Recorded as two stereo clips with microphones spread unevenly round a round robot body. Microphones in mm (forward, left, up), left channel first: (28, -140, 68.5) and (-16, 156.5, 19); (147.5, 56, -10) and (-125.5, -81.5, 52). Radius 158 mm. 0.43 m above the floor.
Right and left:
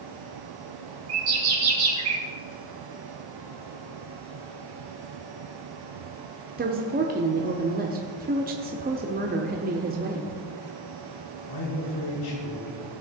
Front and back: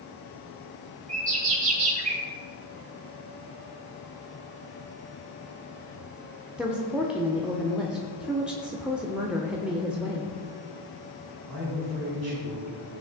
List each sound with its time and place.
1.1 s a bird: 140° left, 3 m
6.6 s a woman speaking: 105° left, 0.9 m
11.5 s a man speaking: 65° right, 4 m